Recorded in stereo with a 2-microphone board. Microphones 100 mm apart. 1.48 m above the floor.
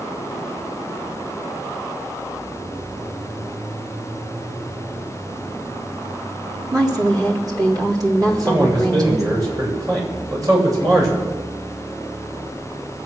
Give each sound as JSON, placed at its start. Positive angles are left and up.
{"t": 6.7, "sound": "a woman speaking", "side_deg": -40, "distance_m": 3.5}
{"t": 8.3, "sound": "a man speaking", "side_deg": -35, "distance_m": 8.0}